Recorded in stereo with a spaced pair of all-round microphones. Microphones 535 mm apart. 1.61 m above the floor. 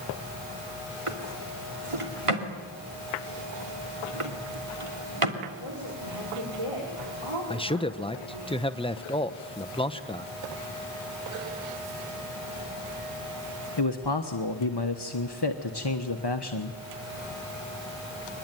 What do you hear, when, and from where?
1.1 s a drawer: 70° right (ahead or behind), 2.5 m
5.6 s a woman speaking: 80° right, 5 m
7.5 s a man speaking: 10° left (ahead or behind), 1.0 m
13.8 s a man speaking: 45° left (ahead or behind), 1.3 m